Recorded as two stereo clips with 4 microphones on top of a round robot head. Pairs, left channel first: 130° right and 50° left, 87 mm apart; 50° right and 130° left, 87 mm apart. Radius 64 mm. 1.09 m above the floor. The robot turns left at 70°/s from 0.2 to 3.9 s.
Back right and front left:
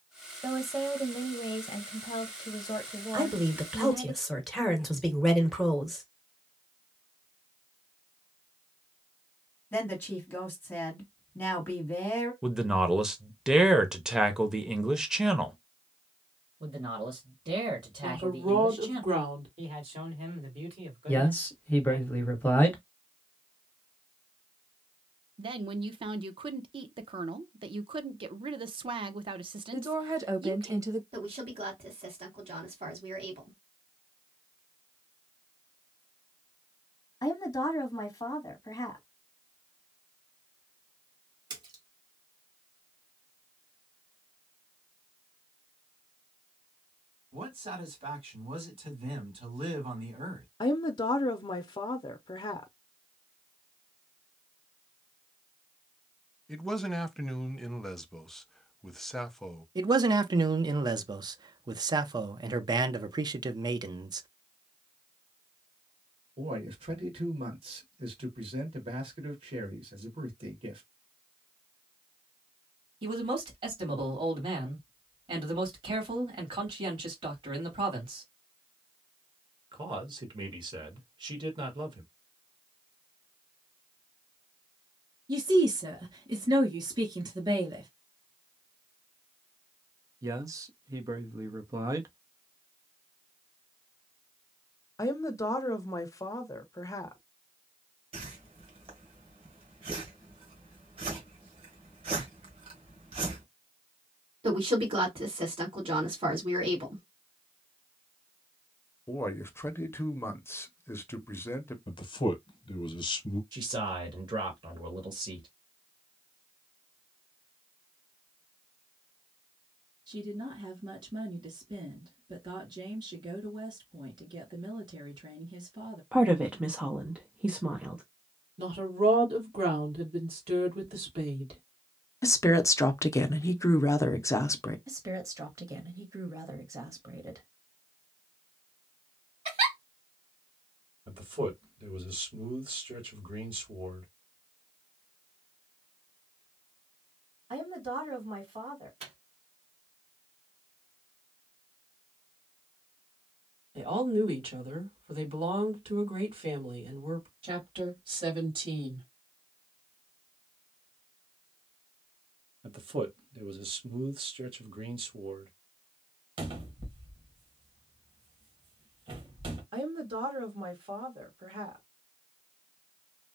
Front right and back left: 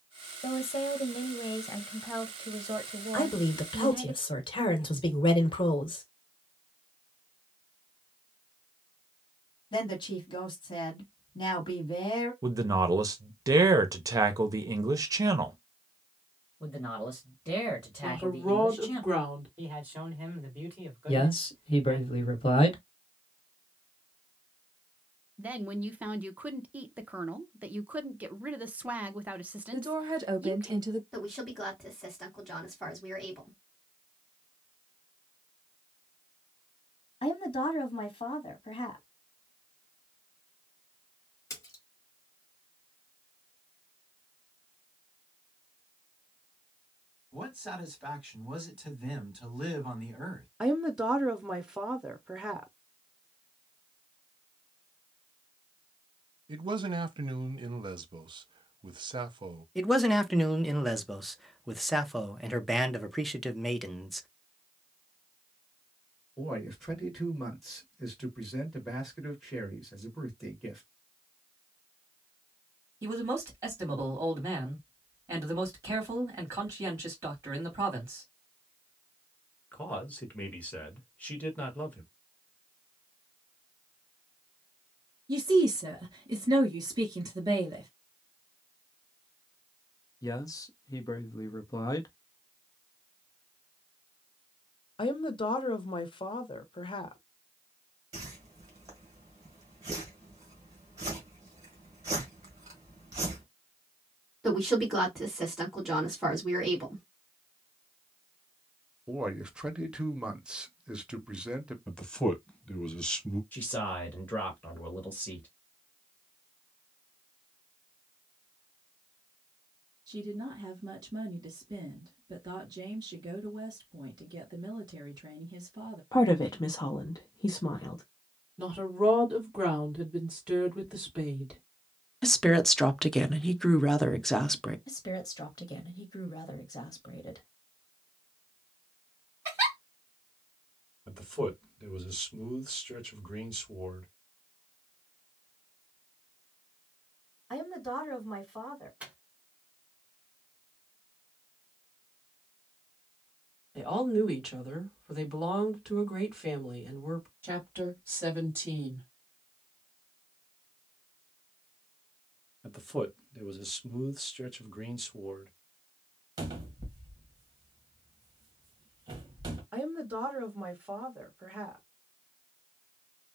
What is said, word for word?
Though assailed in many ways and compelled to resort to war... I believe the Plautius or Terence was being read in prose. Then the chief ghost said, "Now beware." Would the Nautilus dare to tackle the English Channel? Would the Nautilus dare to tackle the English Channel? Of ground. He had shown him the beauty of good. Yes, he bravely replied. Then when you found you couldn't eat the kernel, that you couldn't get rid of the swag without assistance... The door had opened you... into the... But we shall be glad to assist Uncle John as far as we are able. I am the daughter of my father, perhaps. What satisfaction was it to them to live on the earth? I am the daughter of my father, perhaps. It was an afternoon in Lesbos with Sappho. It was an afternoon in Lesbos with Sappho and her band of appreciative maidens. A boy of twenty-two months is to present a basket of cherries as a birthday gift. He was a most estimable old man, and the most careful and conscientious doctor in the province. Cause, it may be said, she did not love him. You see, sir, it's no use speaking to the bailiff. Yes, he bravely replied. I am the daughter of my father, perhaps. But we shall be glad to assist Uncle John as far as we are able. Boy of twenty-two months is to present a... At the foot there was a smooth... She sighed and dropped onto a little seat. She did not have much money to spend, but thought James should go to West Point to get the military training his father... Part of it, Miss Holland. He smiled. Not a rod of ground had been stirred with the spade. His spirits dropped again, and he grew rather exasperated. His spirits dropped again, and he grew rather exasperated. At the foot, there was a smooth stretch of green sward. I am the daughter of my father. They all knew each other, for they belonged to a great family and were... Chapter seventeen. At the foot, there was a smooth stretch of green sward. I am the daughter of my father, perhaps.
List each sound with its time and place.
0.4 s a woman speaking: 20° right, 0.8 m; by 4.1 s 95° left, 0.8 m
3.1 s a woman speaking: 15° left, 1.1 m; by 6.0 s 40° right, 1.1 m
9.7 s a woman speaking: 65° right, 1.1 m
12.4 s a man speaking: 130° left, 0.6 m
16.6 s a man speaking: 30° left, 1.6 m
18.0 s a woman speaking: 50° left, 1.9 m
19.6 s a man speaking: 55° left, 1.9 m
21.1 s a man speaking: 55° right, 1.0 m
25.4 s a woman speaking: 55° left, 0.6 m
29.7 s a woman speaking: 95° left, 1.0 m
31.1 s a woman speaking: 40° left, 2.0 m
37.2 s a woman speaking: 70° right, 0.9 m
41.5 s a splash: 10° left, 1.2 m
47.3 s a man speaking: 45° left, 2.5 m
50.6 s a woman speaking: 150° right, 0.5 m
56.5 s a man speaking: 145° left, 0.6 m
59.8 s a man speaking: 40° left, 0.5 m
66.4 s a man speaking: 40° left, 1.6 m
73.0 s a man speaking: 70° left, 2 m
79.7 s a man speaking: 20° left, 1.3 m
85.3 s a woman speaking: 85° left, 1.8 m
90.2 s a man speaking: straight ahead, 0.7 m
95.0 s a woman speaking: 75° right, 0.7 m
98.1 s a whoosh: 75° left, 1.4 m
104.4 s a woman speaking: 40° left, 1.6 m
109.1 s a man speaking: 160° right, 0.8 m
111.9 s a man speaking: 130° right, 0.8 m
113.5 s a man speaking: 20° left, 1.3 m
120.1 s a woman speaking: 85° left, 1.8 m
126.1 s a woman speaking: 25° right, 0.5 m
128.6 s a woman speaking: 50° left, 1.5 m
132.2 s a woman speaking: 130° right, 0.6 m
134.9 s a woman speaking: 5° right, 1.1 m
139.4 s a giggle: 65° left, 1.8 m
141.1 s a man speaking: 40° left, 2 m
147.5 s a woman speaking: 40° left, 2 m
149.0 s a microwave: 50° left, 1.0 m
153.8 s a woman speaking: 45° left, 2 m
157.4 s a woman speaking: 65° left, 2 m
162.6 s a man speaking: 35° left, 0.9 m
166.4 s a cupboard door: 80° left, 1.2 m
169.7 s a woman speaking: 55° left, 1.5 m